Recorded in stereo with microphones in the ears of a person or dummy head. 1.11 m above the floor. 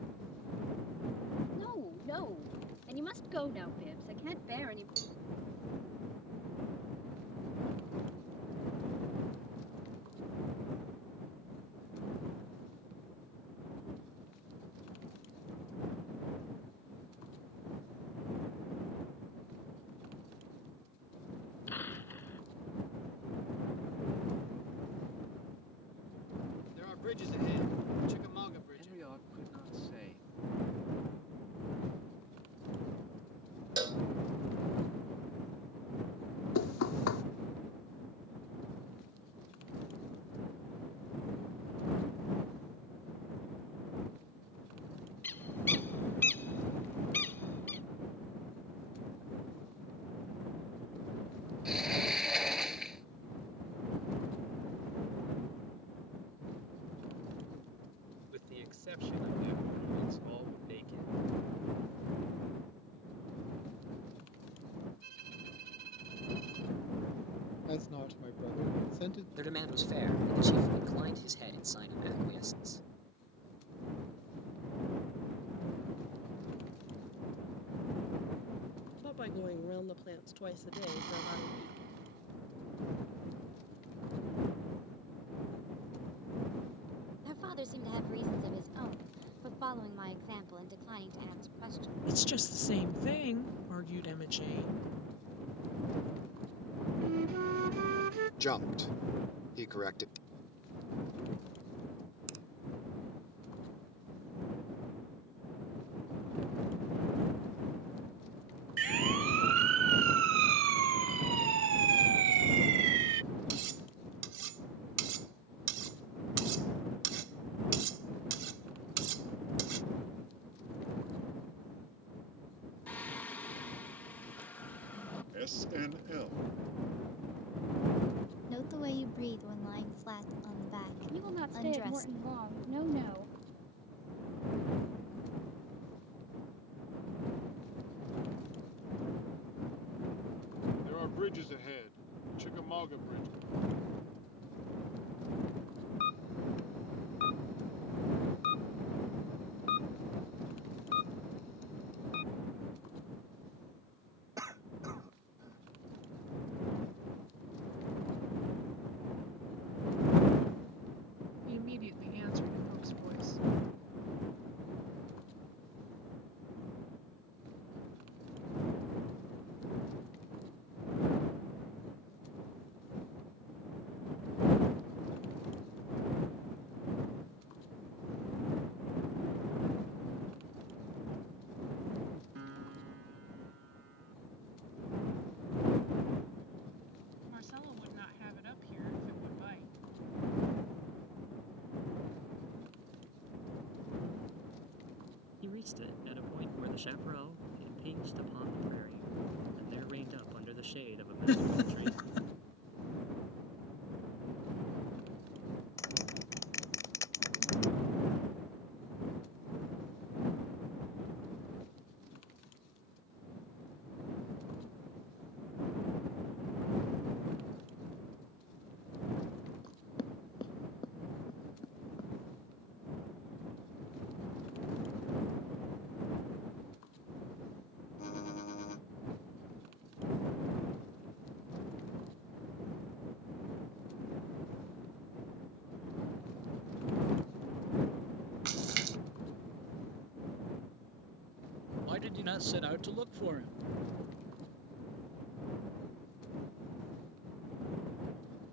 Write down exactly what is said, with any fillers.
No, no. And you must go now, Bibbs. I can't bear any... There are bridges ahead. Chickamauga Bridge. Henriot could not say. With the exception of that one, it's all naked. As not, my brother, scented... Their demand was fair, and the chief inclined his head in sign of acquiescence. But by going round the plants twice a day for about a week. Father seemed to have reasons of his own for following my example and declining to answer questions. It's just the same thing, argued Emma Jane. Jumped, he corrected. S N L. Note the way you breathe when lying flat on the back. You will not stay at Morton long. No, no. There are bridges ahead. Chickamauga Bridge. Immediately answered the cook's voice. Marcella would not have it up here if it would bite. He reached it at a point where the chaparral impinged upon the prairie, and there reined up under the shade of a magical tree. Why did you not set out to look for him?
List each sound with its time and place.
1.6 s a woman speaking: 35° left (ahead or behind); by 4.9 s 15° right (ahead or behind)
5.0 s a cowbell: 50° right (ahead or behind)
21.7 s a gunshot: 10° left (ahead or behind)
26.8 s a man speaking: 70° left (ahead or behind)
28.8 s a man speaking: 5° right (ahead or behind)
33.8 s a cowbell: 20° right (ahead or behind)
36.5 s knocking: 80° left
45.2 s a bird: 5° left (ahead or behind)
51.6 s a sliding door: 5° left (ahead or behind)
58.3 s a man speaking: 75° right (ahead or behind)
65.0 s a violin: 50° right (ahead or behind)
67.7 s a woman speaking: 35° left (ahead or behind)
69.4 s a man speaking: 10° right (ahead or behind)
79.0 s a woman speaking: 45° left (ahead or behind)
80.7 s an explosion: 60° right (ahead or behind)
87.2 s a woman speaking: 20° right (ahead or behind)
92.1 s a woman speaking: 65° left (ahead or behind)
97.0 s a flute: 55° right (ahead or behind)
98.4 s a man speaking: 25° left (ahead or behind)
100.2 s a finger snap: 60° left (ahead or behind)
102.3 s a finger snap: 90° right
108.8 s a siren: 80° right
113.5 s cutlery clinking: 70° right (ahead or behind)
122.9 s singing: 5° left (ahead or behind)
125.3 s a man speaking: 40° right (ahead or behind)
128.5 s a woman speaking: 15° left (ahead or behind)
131.1 s a woman speaking: 40° right (ahead or behind)
140.9 s a man speaking: 30° left (ahead or behind)
146.0 s a camera shutter: 50° left (ahead or behind)
154.4 s a cough: 20° right (ahead or behind)
161.5 s a woman speaking: 70° right (ahead or behind)
182.3 s a piano: 75° right (ahead or behind)
187.3 s a woman speaking: 65° right (ahead or behind)
195.4 s a man speaking: 40° right (ahead or behind)
201.3 s a giggle: 60° left (ahead or behind)
205.8 s a clap: 15° left (ahead or behind)
219.6 s knocking: 30° left (ahead or behind)
228.0 s typing on a keyboard: 50° left (ahead or behind)
238.4 s a splash: 65° right (ahead or behind)
241.8 s a man speaking: 50° right (ahead or behind)